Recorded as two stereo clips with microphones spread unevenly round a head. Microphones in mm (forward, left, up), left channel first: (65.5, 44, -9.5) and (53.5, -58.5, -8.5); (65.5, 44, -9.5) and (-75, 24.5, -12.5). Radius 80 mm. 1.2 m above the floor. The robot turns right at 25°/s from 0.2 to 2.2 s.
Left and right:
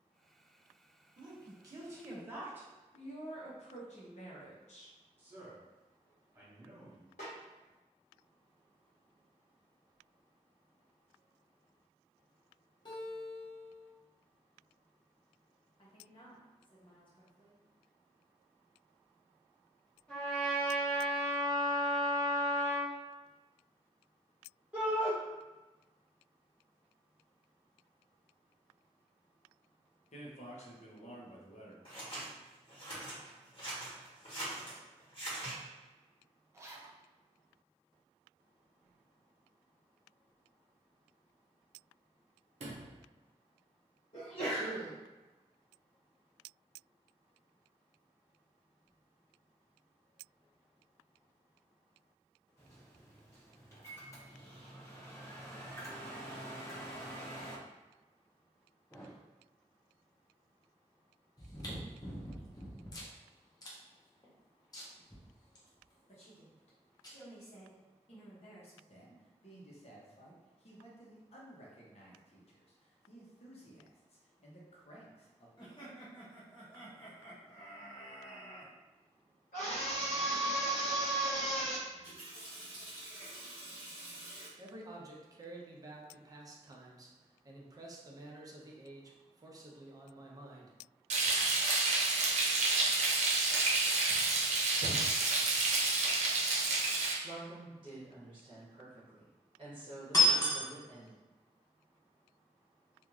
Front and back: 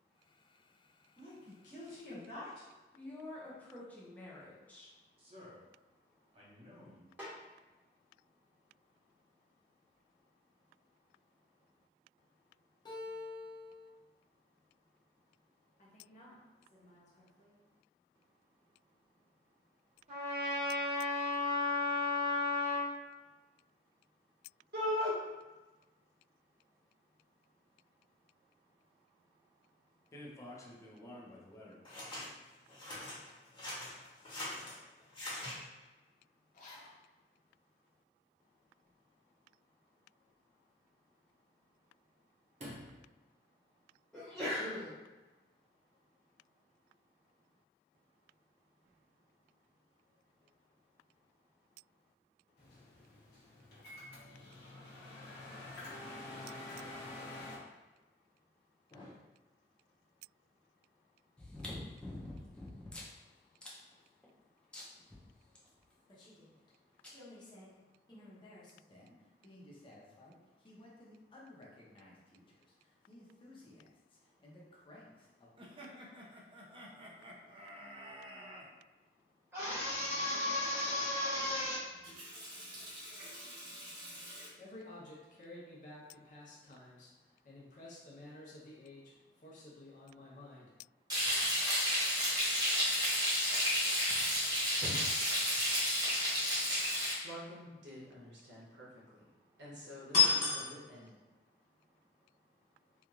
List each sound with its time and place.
1.2 s a woman speaking: 50° right, 1.1 m; by 2.7 s 25° right, 1.1 m
2.9 s a woman speaking: 90° left, 0.8 m
5.2 s a man speaking: 155° right, 0.8 m
7.2 s a snare drum: 110° left, 1.2 m
12.8 s a guitar: 60° left, 0.9 m
15.8 s a woman speaking: 45° left, 1.1 m
20.1 s a trumpet: 160° left, 1.3 m
24.7 s a shout: straight behind, 1.2 m
30.1 s a man speaking: 80° left, 0.7 m
31.9 s scissors: 60° left, 1.2 m
36.5 s a zipper: 35° right, 0.6 m
42.6 s a sliding door: 120° right, 0.6 m
44.1 s a sneeze: 95° left, 1.0 m
52.6 s a microwave: 20° left, 1.0 m
58.9 s a thud: 40° left, 0.8 m
61.4 s chewing: 85° left, 0.6 m
66.1 s a woman speaking: 70° left, 0.9 m
68.9 s a man speaking: 65° left, 0.8 m
75.6 s laughter: 140° left, 0.6 m
79.5 s a scream: 115° left, 1.4 m
81.9 s a running tap: 175° right, 1.4 m
84.6 s a man speaking: 40° right, 0.7 m
91.1 s frying: 105° right, 0.6 m
97.2 s a woman speaking: 155° right, 0.9 m
100.1 s breaking glass: 35° left, 1.8 m